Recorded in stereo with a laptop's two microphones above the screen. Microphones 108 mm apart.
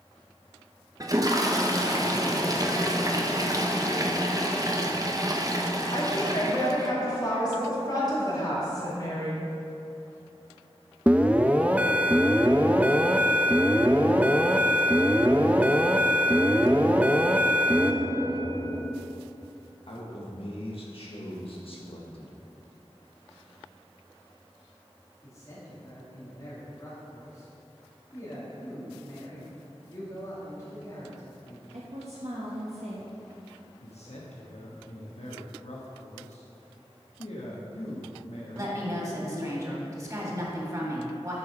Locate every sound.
1.0 s a toilet flushing: 35° right (ahead or behind), 0.5 m
5.9 s a woman speaking: 35° left (ahead or behind), 2 m
11.1 s an alarm: 10° right (ahead or behind), 0.5 m
19.9 s a man speaking: 60° left (ahead or behind), 1.5 m
25.2 s a man speaking: 30° left (ahead or behind), 2 m
31.7 s a woman speaking: 75° right (ahead or behind), 1.0 m
33.8 s a man speaking: 75° left (ahead or behind), 1.1 m
38.6 s a woman speaking: 30° right (ahead or behind), 2 m